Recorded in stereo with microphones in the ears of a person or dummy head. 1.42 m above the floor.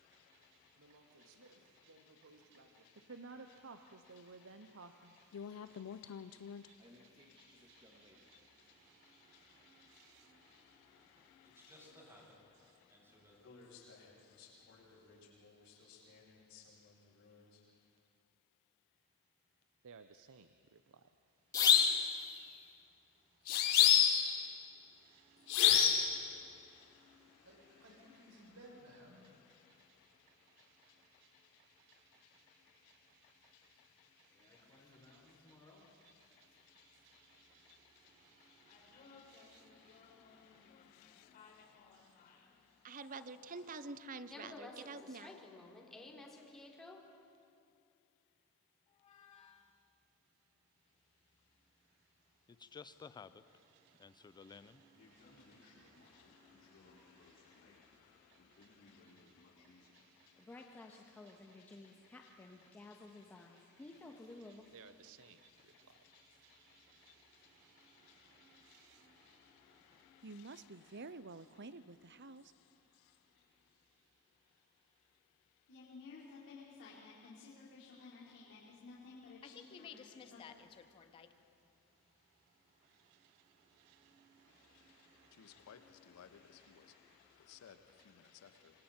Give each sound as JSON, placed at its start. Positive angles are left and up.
{"t": 0.8, "sound": "a man speaking", "side_deg": -75, "distance_m": 2.0}
{"t": 3.0, "sound": "a woman speaking", "side_deg": -60, "distance_m": 0.8}
{"t": 5.3, "sound": "a woman speaking", "side_deg": 70, "distance_m": 0.6}
{"t": 6.8, "sound": "a man speaking", "side_deg": -25, "distance_m": 1.9}
{"t": 11.4, "sound": "a man speaking", "side_deg": -15, "distance_m": 7.0}
{"t": 13.4, "sound": "a man speaking", "side_deg": 85, "distance_m": 9.0}
{"t": 19.8, "sound": "a man speaking", "side_deg": -70, "distance_m": 0.6}
{"t": 21.5, "sound": "a siren", "side_deg": 20, "distance_m": 2.0}
{"t": 27.4, "sound": "a man speaking", "side_deg": -85, "distance_m": 7.5}
{"t": 34.3, "sound": "a man speaking", "side_deg": 20, "distance_m": 5.0}
{"t": 38.7, "sound": "a woman speaking", "side_deg": 50, "distance_m": 4.5}
{"t": 42.9, "sound": "a woman speaking", "side_deg": -40, "distance_m": 0.9}
{"t": 44.3, "sound": "a woman speaking", "side_deg": 0, "distance_m": 3.5}
{"t": 48.9, "sound": "a squeak", "side_deg": 30, "distance_m": 1.0}
{"t": 52.5, "sound": "a man speaking", "side_deg": 20, "distance_m": 0.7}
{"t": 54.9, "sound": "a man speaking", "side_deg": 65, "distance_m": 5.0}
{"t": 60.4, "sound": "a woman speaking", "side_deg": 10, "distance_m": 1.3}
{"t": 64.7, "sound": "a man speaking", "side_deg": -70, "distance_m": 1.1}
{"t": 70.2, "sound": "a woman speaking", "side_deg": -50, "distance_m": 0.6}
{"t": 75.7, "sound": "a woman speaking", "side_deg": 65, "distance_m": 4.5}
{"t": 79.4, "sound": "a woman speaking", "side_deg": 25, "distance_m": 1.7}
{"t": 85.3, "sound": "a man speaking", "side_deg": 80, "distance_m": 1.3}